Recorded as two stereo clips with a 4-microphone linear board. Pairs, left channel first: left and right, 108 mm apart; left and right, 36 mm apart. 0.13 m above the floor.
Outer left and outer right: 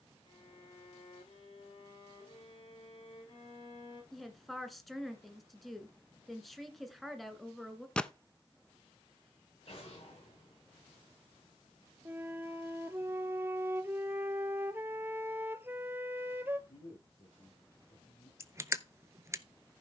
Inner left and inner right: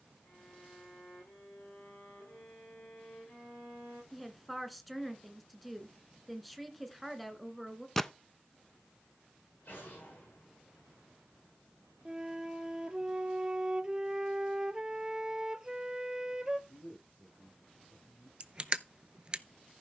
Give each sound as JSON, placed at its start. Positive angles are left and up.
{"t": 0.2, "sound": "a violin", "side_deg": 50, "distance_m": 6.5}
{"t": 4.1, "sound": "a woman speaking", "side_deg": 0, "distance_m": 1.5}
{"t": 8.0, "sound": "a gunshot", "side_deg": 10, "distance_m": 0.5}
{"t": 9.7, "sound": "an explosion", "side_deg": 60, "distance_m": 8.0}
{"t": 12.1, "sound": "a flute", "side_deg": -20, "distance_m": 0.6}
{"t": 16.7, "sound": "a man speaking", "side_deg": 55, "distance_m": 9.0}
{"t": 18.4, "sound": "crushing", "side_deg": -25, "distance_m": 0.5}